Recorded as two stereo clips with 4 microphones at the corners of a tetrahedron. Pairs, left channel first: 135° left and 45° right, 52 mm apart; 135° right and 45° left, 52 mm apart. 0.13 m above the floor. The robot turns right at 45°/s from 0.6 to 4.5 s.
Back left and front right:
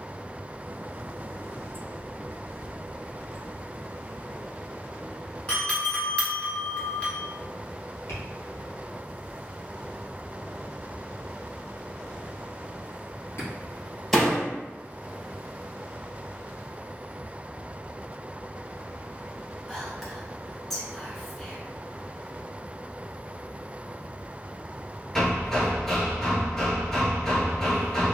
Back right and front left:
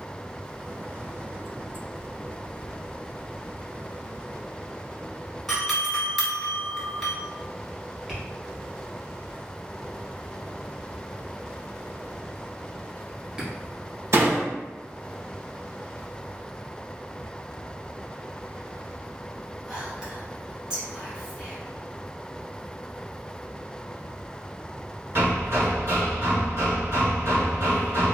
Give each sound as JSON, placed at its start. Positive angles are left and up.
{"t": 5.5, "sound": "a doorbell", "azimuth_deg": 140, "distance_m": 1.5}
{"t": 8.1, "sound": "tapping", "azimuth_deg": 115, "distance_m": 1.9}
{"t": 14.1, "sound": "a door slam", "azimuth_deg": 50, "distance_m": 2.0}
{"t": 19.7, "sound": "whispering", "azimuth_deg": 70, "distance_m": 1.2}
{"t": 25.1, "sound": "hammering", "azimuth_deg": 55, "distance_m": 1.1}